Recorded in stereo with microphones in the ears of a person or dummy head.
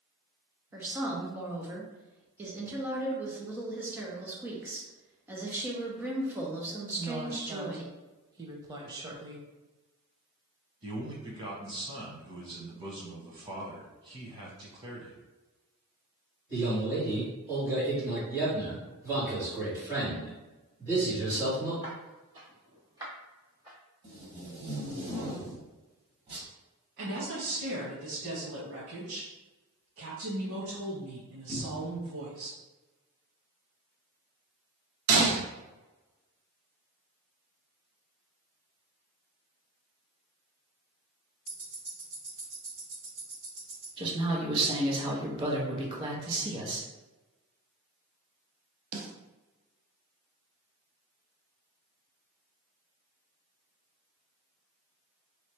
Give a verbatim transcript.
Her song, moreover, is interlarded with little hysterical squeaks, as if she were brimful of some strange joy. He replied sharply, The only begotten Son, who is in the bosom of the Father, he hath declared him. The young lady, Olga Ignatyevna, Vanka's great friend, busied herself not. And as I stared at this desolate wreckage, Captain Nemo told me in a solemn voice, Just now you were saying as how your brother would be glad to see us.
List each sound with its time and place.
0.7 s a woman speaking: 10° right (ahead or behind), 0.9 m
7.0 s a woman speaking: 20° right (ahead or behind), 0.6 m
10.8 s a man speaking: 25° right (ahead or behind), 0.8 m
16.5 s a man speaking: 15° right (ahead or behind), 1.9 m
21.8 s footsteps: 40° right (ahead or behind), 1.5 m; by 23.8 s 20° right (ahead or behind), 2 m
24.0 s tape being pulled: 30° right (ahead or behind), 1.1 m
27.0 s a woman speaking: 65° right (ahead or behind), 1.1 m
31.5 s a cupboard door: 30° right (ahead or behind), 1.1 m
35.1 s a gunshot: 80° right, 0.9 m
41.5 s ticking: 65° right (ahead or behind), 1.5 m
44.0 s a man speaking: 25° right (ahead or behind), 1.0 m
48.9 s a snare drum: 55° right (ahead or behind), 0.9 m